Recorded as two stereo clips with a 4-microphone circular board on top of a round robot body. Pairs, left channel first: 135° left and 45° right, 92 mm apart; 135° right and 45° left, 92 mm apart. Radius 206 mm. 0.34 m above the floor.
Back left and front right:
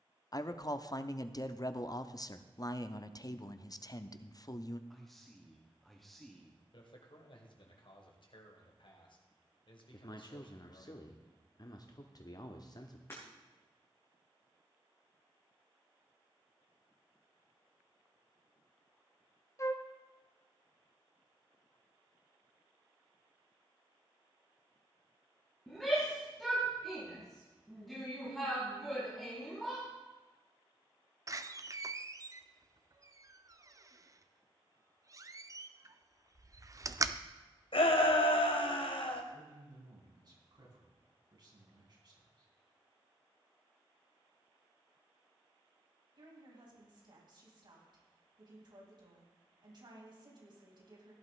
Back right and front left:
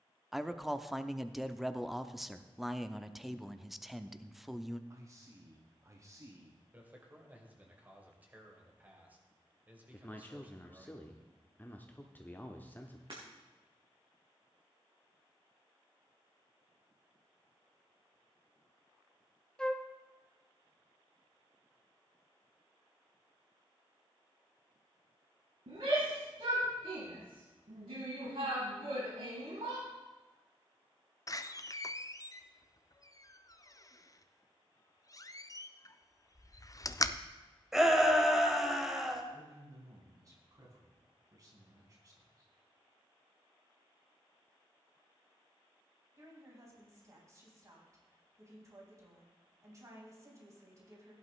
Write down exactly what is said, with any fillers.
I recall finding a dead rebel officer lying on a table in his tent in full uniform. I see, I see. But if the corona has been a cause of terror in the past, it has become If my children are silly, I must hope to be always sensible. Mister Penis, do you have good aim? Early in the morning is preferable for simple exercise. Hearing her husband's steps, she stopped, looking toward the door, and trying assiduously to give her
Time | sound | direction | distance
0.3 | a man speaking | 135° left | 1.0 m
4.9 | a man speaking | 50° left | 1.7 m
6.7 | a man speaking | 115° left | 2.5 m
9.9 | a man speaking | 160° left | 1.2 m
13.1 | breaking glass | 75° left | 4.5 m
19.6 | a flute | 150° left | 1.1 m
25.7 | a shout | 45° left | 4 m
31.3 | a door slam | 90° right | 0.8 m
37.7 | a shout | 130° left | 2 m
39.3 | a man speaking | 5° right | 4 m
46.2 | a woman speaking | 10° right | 4 m